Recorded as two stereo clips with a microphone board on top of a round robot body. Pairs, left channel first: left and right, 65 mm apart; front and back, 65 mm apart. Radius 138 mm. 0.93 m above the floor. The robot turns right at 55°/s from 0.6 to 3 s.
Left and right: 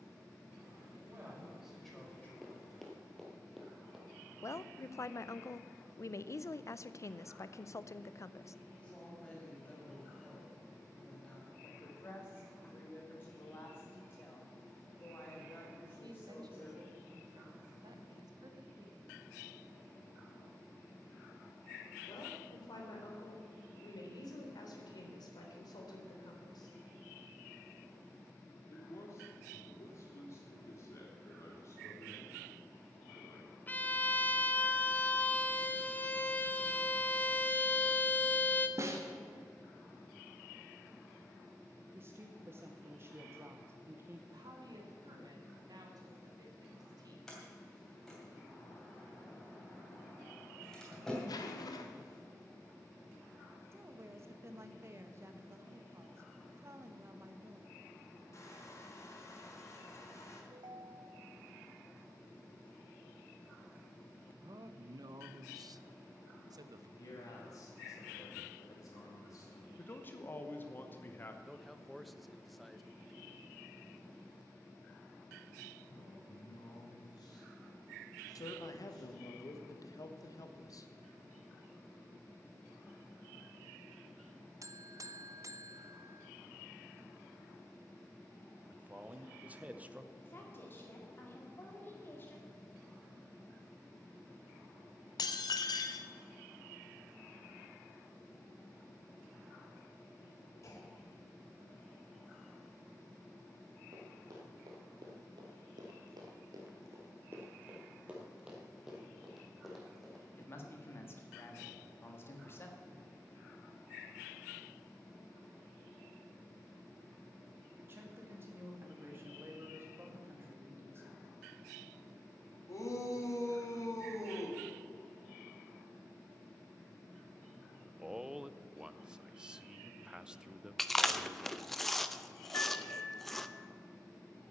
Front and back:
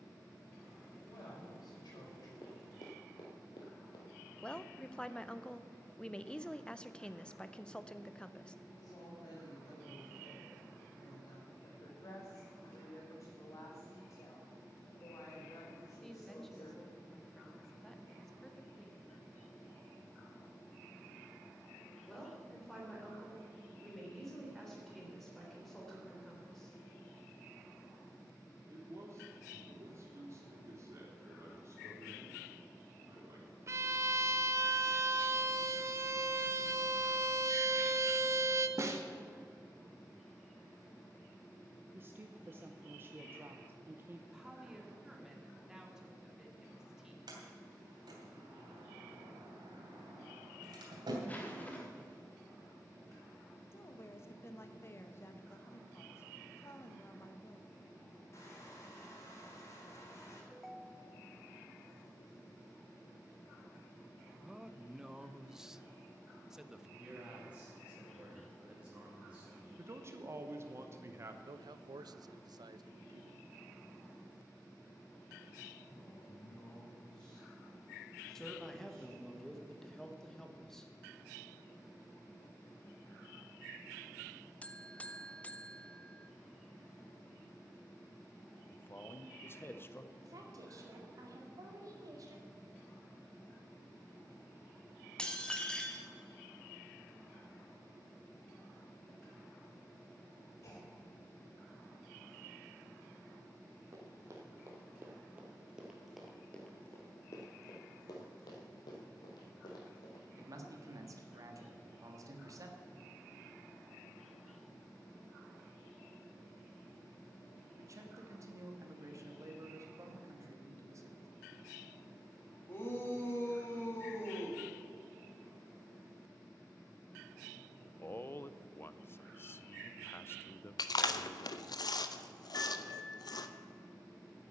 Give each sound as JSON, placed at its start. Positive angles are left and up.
{"t": 1.0, "sound": "a woman speaking", "azimuth_deg": -40, "distance_m": 5.0}
{"t": 2.4, "sound": "running footsteps", "azimuth_deg": 0, "distance_m": 1.1}
{"t": 4.4, "sound": "a woman speaking", "azimuth_deg": 75, "distance_m": 0.6}
{"t": 8.7, "sound": "a woman speaking", "azimuth_deg": 15, "distance_m": 5.5}
{"t": 11.6, "sound": "a woman speaking", "azimuth_deg": 35, "distance_m": 2.0}
{"t": 16.0, "sound": "a woman speaking", "azimuth_deg": -85, "distance_m": 1.4}
{"t": 22.1, "sound": "a woman speaking", "azimuth_deg": 85, "distance_m": 3.5}
{"t": 28.7, "sound": "a man speaking", "azimuth_deg": 135, "distance_m": 3.5}
{"t": 33.7, "sound": "a violin", "azimuth_deg": 145, "distance_m": 0.9}
{"t": 38.8, "sound": "a snare drum", "azimuth_deg": -135, "distance_m": 1.4}
{"t": 41.9, "sound": "a woman speaking", "azimuth_deg": -130, "distance_m": 0.9}
{"t": 44.3, "sound": "a woman speaking", "azimuth_deg": -100, "distance_m": 2.5}
{"t": 47.3, "sound": "a sliding door", "azimuth_deg": 175, "distance_m": 2.5}
{"t": 51.3, "sound": "a zipper", "azimuth_deg": 70, "distance_m": 1.3}
{"t": 53.7, "sound": "a woman speaking", "azimuth_deg": -45, "distance_m": 1.4}
{"t": 58.3, "sound": "crushing", "azimuth_deg": 50, "distance_m": 3.0}
{"t": 60.5, "sound": "a ringtone", "azimuth_deg": -95, "distance_m": 0.7}
{"t": 64.4, "sound": "a man speaking", "azimuth_deg": -95, "distance_m": 0.8}
{"t": 67.0, "sound": "a man speaking", "azimuth_deg": 110, "distance_m": 2.5}
{"t": 69.8, "sound": "a man speaking", "azimuth_deg": 145, "distance_m": 1.0}
{"t": 71.5, "sound": "a man speaking", "azimuth_deg": 180, "distance_m": 0.6}
{"t": 75.8, "sound": "a man speaking", "azimuth_deg": 85, "distance_m": 5.5}
{"t": 78.3, "sound": "a man speaking", "azimuth_deg": 85, "distance_m": 1.6}
{"t": 84.6, "sound": "a buzzer", "azimuth_deg": -65, "distance_m": 0.8}
{"t": 88.7, "sound": "a man speaking", "azimuth_deg": -35, "distance_m": 0.9}
{"t": 90.2, "sound": "a woman speaking", "azimuth_deg": 150, "distance_m": 2.5}
{"t": 95.2, "sound": "dishes clattering", "azimuth_deg": 80, "distance_m": 0.9}
{"t": 100.6, "sound": "a clunk", "azimuth_deg": 50, "distance_m": 2.5}
{"t": 103.9, "sound": "running footsteps", "azimuth_deg": -135, "distance_m": 3.0}
{"t": 110.4, "sound": "a man speaking", "azimuth_deg": 145, "distance_m": 1.6}
{"t": 117.8, "sound": "a man speaking", "azimuth_deg": -140, "distance_m": 2.5}
{"t": 122.7, "sound": "a shout", "azimuth_deg": 55, "distance_m": 2.5}
{"t": 128.0, "sound": "a man speaking", "azimuth_deg": -20, "distance_m": 0.6}
{"t": 130.8, "sound": "chewing", "azimuth_deg": 5, "distance_m": 0.8}
{"t": 132.5, "sound": "a piano", "azimuth_deg": 45, "distance_m": 3.0}